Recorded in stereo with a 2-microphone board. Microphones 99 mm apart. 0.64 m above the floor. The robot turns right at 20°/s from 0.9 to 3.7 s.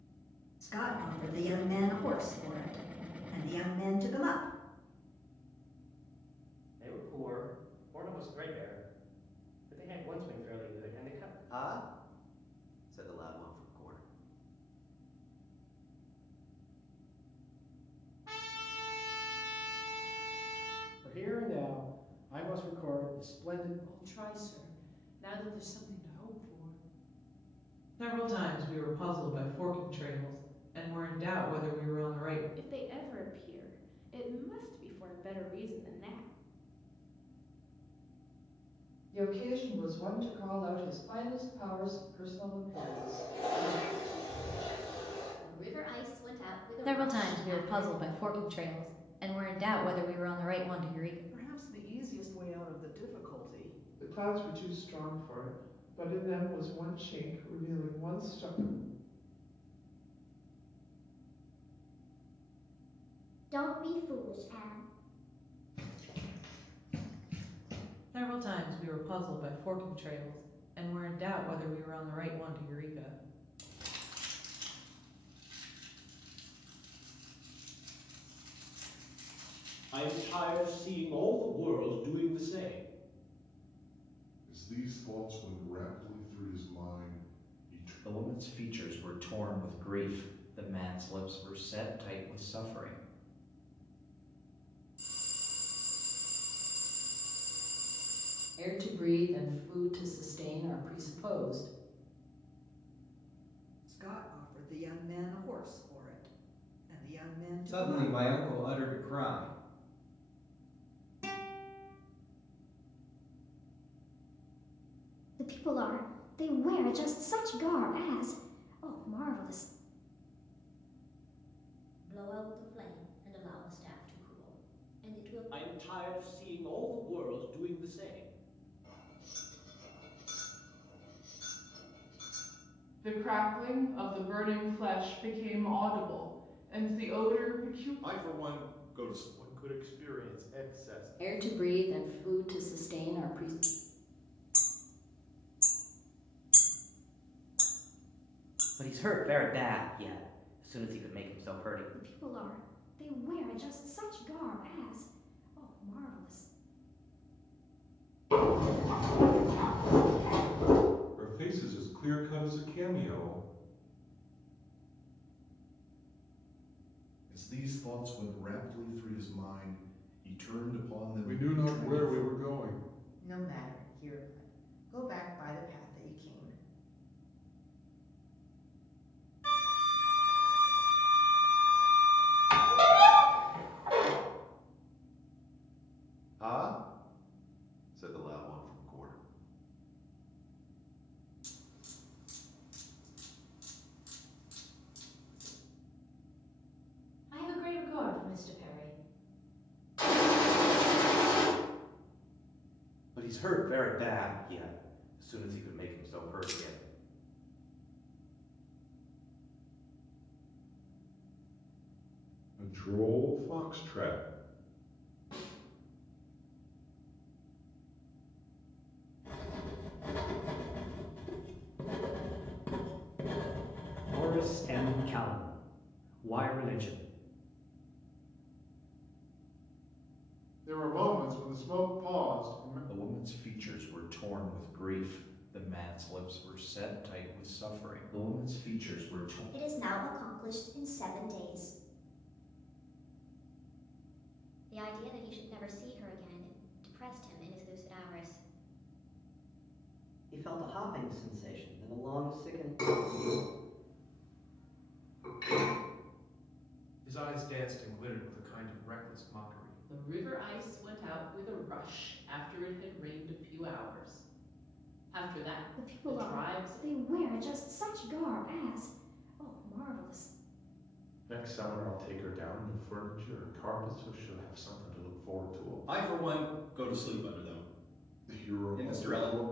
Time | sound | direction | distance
0.6 | a woman speaking | 70° left | 1.0 m
6.8 | a man speaking | 35° right (ahead or behind) | 1.0 m
11.5 | a man speaking | 40° left (ahead or behind) | 0.7 m
18.3 | a trumpet | 35° right (ahead or behind) | 1.2 m
21.0 | a man speaking | 10° left (ahead or behind) | 0.7 m
23.8 | a woman speaking | 30° left (ahead or behind) | 0.8 m
28.0 | a woman speaking | 15° left (ahead or behind) | 1.0 m
32.6 | a woman speaking | 5° right (ahead or behind) | 0.6 m
39.1 | a woman speaking | 50° left (ahead or behind) | 1.5 m
42.7 | a toilet flushing | 75° left (ahead or behind) | 1.7 m
45.4 | a woman speaking | 40° left (ahead or behind) | 0.9 m
46.9 | a woman speaking | 10° right (ahead or behind) | 0.6 m
51.3 | a woman speaking | 20° left (ahead or behind) | 0.8 m
54.0 | a woman speaking | 60° left (ahead or behind) | 1.9 m
58.6 | a thud | 75° left (ahead or behind) | 1.4 m
63.5 | a woman speaking | 10° left (ahead or behind) | 0.7 m
65.8 | running footsteps | 60° left (ahead or behind) | 1.4 m
68.1 | a woman speaking | 20° right (ahead or behind) | 0.7 m
73.6 | crumpling | 55° right (ahead or behind) | 0.8 m
79.9 | a man speaking | 50° left (ahead or behind) | 1.2 m
84.5 | a man speaking | 55° left (ahead or behind) | 0.8 m
88.0 | a man speaking | 20° left (ahead or behind) | 0.9 m
95.0 | a bell | 65° left (ahead or behind) | 1.1 m
98.6 | a woman speaking | 35° right (ahead or behind) | 1.0 m
103.9 | a woman speaking | 45° right (ahead or behind) | 0.7 m
107.7 | a man speaking | 40° left (ahead or behind) | 1.0 m
111.2 | a guitar | 30° right (ahead or behind) | 0.7 m
115.4 | a woman speaking | 40° left (ahead or behind) | 0.6 m
122.0 | a woman speaking | 5° left (ahead or behind) | 1.1 m
125.5 | a man speaking | 15° left (ahead or behind) | 0.7 m
128.8 | cutlery clinking | 85° left | 1.9 m
133.0 | a woman speaking | 20° right (ahead or behind) | 1.0 m
138.0 | a man speaking | 45° right (ahead or behind) | 0.7 m
139.4 | a man speaking | 20° right (ahead or behind) | 0.7 m
141.2 | a woman speaking | 20° left (ahead or behind) | 0.7 m
143.6 | hammering | 10° left (ahead or behind) | 0.5 m
148.8 | a man speaking | 20° right (ahead or behind) | 0.5 m
151.9 | a woman speaking | 10° left (ahead or behind) | 0.6 m
158.3 | breathing | 70° left (ahead or behind) | 1.9 m
161.2 | a man speaking | 55° left (ahead or behind) | 1.9 m
167.3 | a man speaking | 20° left (ahead or behind) | 1.0 m
171.2 | a man speaking | 35° left (ahead or behind) | 0.8 m
173.2 | a man speaking | 40° left (ahead or behind) | 0.8 m
179.4 | a flute | 20° left (ahead or behind) | 0.5 m
182.5 | a squeak | 70° right (ahead or behind) | 0.5 m
186.4 | a man speaking | centre (ahead or behind) | 0.5 m
191.4 | dripping | 80° left | 1.7 m
197.3 | a woman speaking | 45° left (ahead or behind) | 1.8 m
200.0 | a gunshot | 55° left (ahead or behind) | 1.9 m
203.2 | a man speaking | 45° left (ahead or behind) | 0.8 m
206.4 | a rattle | centre (ahead or behind) | 0.5 m
212.6 | a man speaking | 30° left (ahead or behind) | 0.9 m
215.3 | a snare drum | 60° left (ahead or behind) | 1.5 m
219.2 | writing | 20° left (ahead or behind) | 0.6 m
224.2 | a man speaking | 20° left (ahead or behind) | 0.7 m
230.7 | a man speaking | 35° right (ahead or behind) | 0.8 m
232.9 | a man speaking | 25° left (ahead or behind) | 0.7 m
238.1 | a man speaking | 40° left (ahead or behind) | 1.8 m
239.5 | a woman speaking | 40° left (ahead or behind) | 0.9 m
244.7 | a woman speaking | 5° right (ahead or behind) | 0.8 m
250.3 | a man speaking | 10° left (ahead or behind) | 1.1 m
252.8 | dishes clattering | 55° left (ahead or behind) | 1.6 m
257.1 | a man speaking | 60° left (ahead or behind) | 1.2 m
259.9 | a woman speaking | 40° right (ahead or behind) | 1.1 m
265.8 | a woman speaking | 40° right (ahead or behind) | 0.8 m
271.3 | a man speaking | 5° left (ahead or behind) | 1.0 m
275.9 | a man speaking | 30° right (ahead or behind) | 1.1 m
278.3 | a man speaking | 35° right (ahead or behind) | 0.9 m